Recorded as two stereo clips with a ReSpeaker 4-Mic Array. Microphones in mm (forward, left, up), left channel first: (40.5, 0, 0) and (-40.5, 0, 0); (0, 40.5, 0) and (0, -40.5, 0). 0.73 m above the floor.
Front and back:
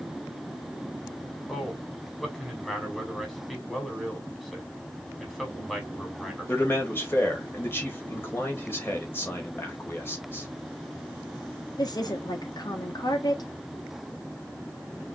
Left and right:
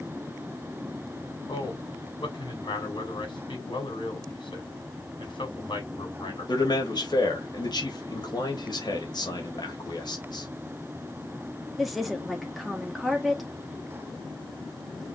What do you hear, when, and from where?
1.5 s a man speaking: 85° left, 3.5 m
6.5 s a man speaking: 60° left, 2.5 m
11.8 s a woman speaking: straight ahead, 1.5 m